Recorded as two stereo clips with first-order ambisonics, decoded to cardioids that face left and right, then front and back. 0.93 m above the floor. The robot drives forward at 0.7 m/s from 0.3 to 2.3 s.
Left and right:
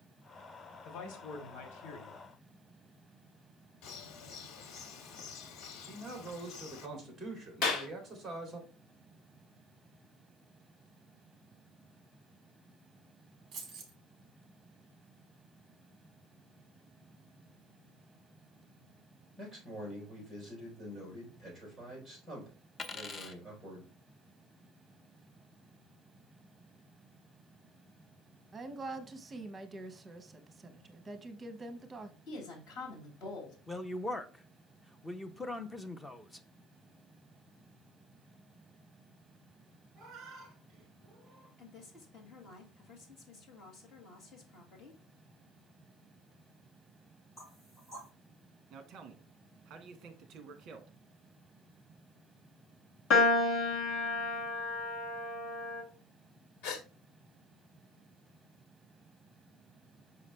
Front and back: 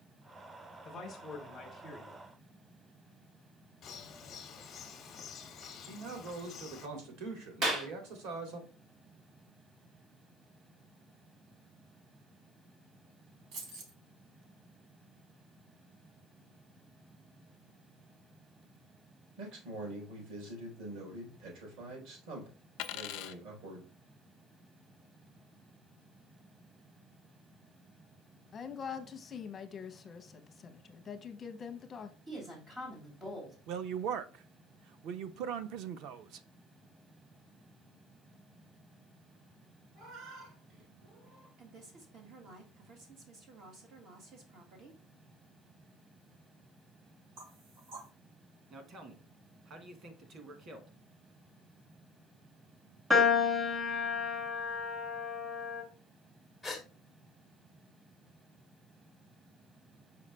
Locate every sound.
0.8 s a man speaking: 65° left, 2.0 m; by 2.2 s 95° left, 1.8 m
3.8 s a bird: 70° left, 1.1 m
5.9 s a man speaking: 170° right, 2 m
7.6 s a clap: 130° left, 1.4 m
13.5 s keys jangling: 145° right, 1.8 m
19.4 s a man speaking: straight behind, 4 m
22.8 s a dropped coin: 25° left, 0.7 m
28.5 s a woman speaking: 40° right, 0.6 m
32.3 s a woman speaking: 110° left, 2.5 m
33.7 s a woman speaking: 170° left, 0.5 m
40.0 s a cat meowing: 140° right, 2 m
41.6 s a woman speaking: 145° left, 1.8 m
47.4 s knocking: 160° left, 5 m
48.7 s a man speaking: 135° right, 1.2 m
53.1 s a piano: 95° left, 0.9 m
56.6 s a gasp: 95° left, 1.3 m